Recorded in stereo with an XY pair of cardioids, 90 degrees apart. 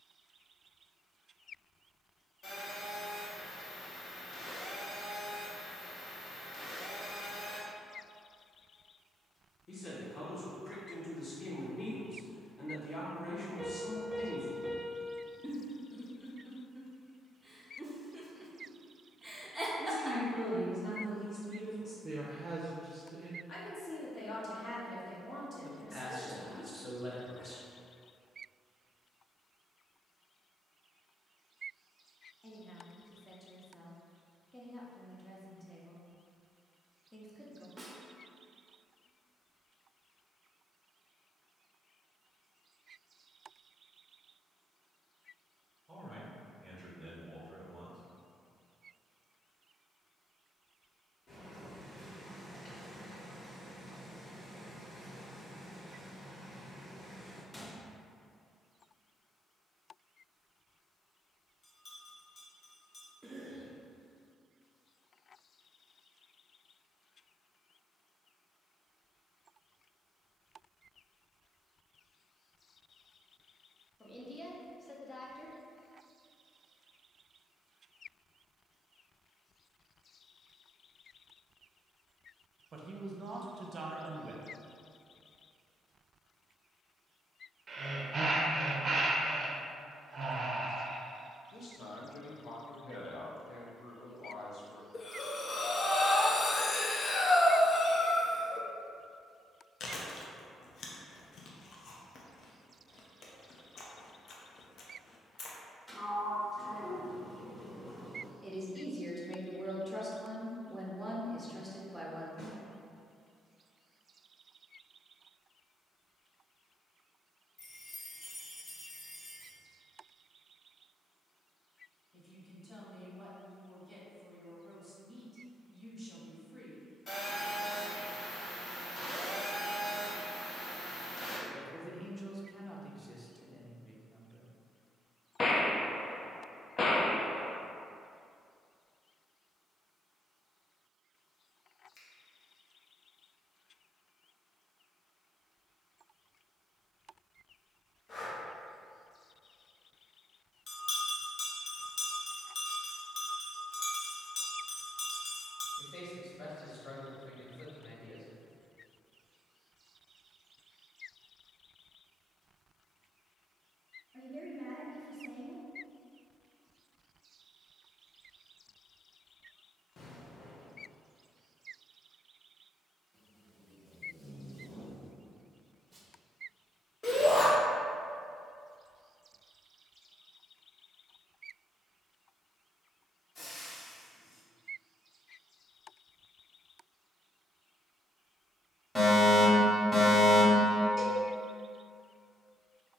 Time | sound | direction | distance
2.4 | a phone buzzing | 55° left | 1.4 m
9.7 | a man speaking | 45° left | 1.4 m
13.6 | a piano | 10° right | 1.2 m
15.4 | a giggle | 5° right | 0.8 m
19.8 | a woman speaking | 45° left | 1.7 m
22.0 | a man speaking | 40° right | 0.6 m
23.5 | a woman speaking | 50° left | 1.2 m
25.6 | a man speaking | 25° left | 0.8 m
32.4 | a woman speaking | 10° left | 0.9 m
37.8 | a snare drum | 15° right | 0.9 m
45.9 | a man speaking | 15° right | 1.2 m
51.3 | boiling | 50° left | 1.7 m
57.5 | a gunshot | 10° left | 0.5 m
61.6 | a bell | 40° left | 0.9 m
63.2 | a cough | 10° right | 0.6 m
74.0 | a woman speaking | 20° left | 0.9 m
82.7 | a man speaking | 50° right | 0.7 m
87.7 | breathing | 40° right | 0.6 m
91.5 | a man speaking | 70° left | 0.7 m
94.9 | breathing | 45° left | 0.5 m
99.8 | chewing | 65° left | 0.6 m
105.9 | a sliding door | 5° left | 1.2 m
108.4 | a woman speaking | straight ahead | 1.1 m
112.4 | a snare drum | 70° left | 1.7 m
117.6 | a chime | 50° left | 2.0 m
122.1 | a woman speaking | 10° left | 1.3 m
127.1 | a phone buzzing | 55° left | 1.4 m
131.5 | a man speaking | 5° right | 0.7 m
135.4 | a gunshot | 45° left | 0.5 m
141.9 | a finger snap | 60° left | 1.0 m
148.1 | breathing | 45° left | 0.9 m
150.7 | a bell | 45° left | 0.9 m
155.8 | a man speaking | 55° left | 1.9 m
164.1 | a woman speaking | 5° left | 1.0 m
170.0 | an explosion | 60° left | 0.8 m
173.1 | tape being pulled | 20° right | 0.8 m
177.0 | a shout | 45° left | 1.6 m
183.3 | frying | 40° left | 1.3 m
188.9 | a fire alarm | 10° left | 1.3 m
191.0 | a cowbell | 45° left | 1.3 m